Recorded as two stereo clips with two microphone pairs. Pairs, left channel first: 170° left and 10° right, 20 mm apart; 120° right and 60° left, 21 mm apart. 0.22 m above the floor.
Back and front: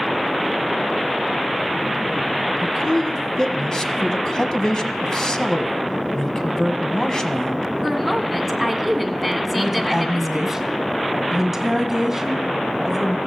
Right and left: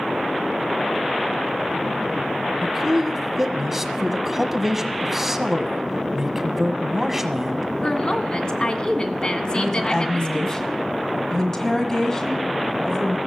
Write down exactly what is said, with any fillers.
Peculiar fitness for the cultivation of celery may convert marshland. For a moment, I even fancied that I had this. The interrogation of a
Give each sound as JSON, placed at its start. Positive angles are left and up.
{"t": 2.6, "sound": "a man speaking", "azimuth_deg": 130, "distance_m": 1.3}
{"t": 7.8, "sound": "a woman speaking", "azimuth_deg": -105, "distance_m": 1.7}
{"t": 9.6, "sound": "a woman speaking", "azimuth_deg": -85, "distance_m": 2.0}